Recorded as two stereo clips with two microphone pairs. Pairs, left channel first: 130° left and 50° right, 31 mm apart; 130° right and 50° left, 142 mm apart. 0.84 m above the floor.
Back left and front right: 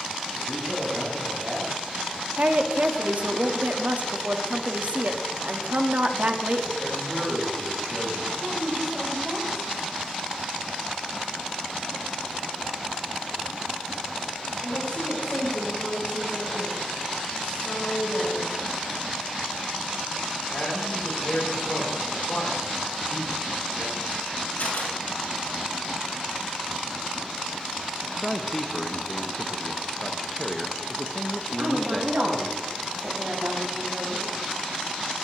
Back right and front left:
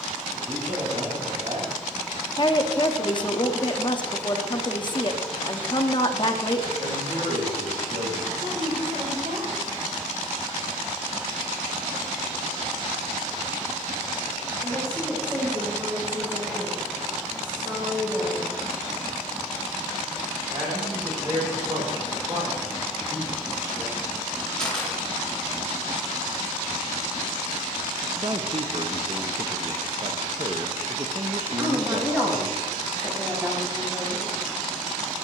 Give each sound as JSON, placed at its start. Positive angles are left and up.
{"t": 0.3, "sound": "a man speaking", "azimuth_deg": 10, "distance_m": 4.0}
{"t": 2.4, "sound": "a woman speaking", "azimuth_deg": -80, "distance_m": 1.3}
{"t": 6.8, "sound": "a man speaking", "azimuth_deg": 45, "distance_m": 4.0}
{"t": 8.4, "sound": "a woman speaking", "azimuth_deg": 35, "distance_m": 5.0}
{"t": 14.6, "sound": "a woman speaking", "azimuth_deg": 115, "distance_m": 3.5}
{"t": 20.5, "sound": "a man speaking", "azimuth_deg": 100, "distance_m": 3.5}
{"t": 24.6, "sound": "a camera shutter", "azimuth_deg": 145, "distance_m": 5.5}
{"t": 28.2, "sound": "a man speaking", "azimuth_deg": 60, "distance_m": 0.8}
{"t": 31.6, "sound": "a woman speaking", "azimuth_deg": -30, "distance_m": 5.5}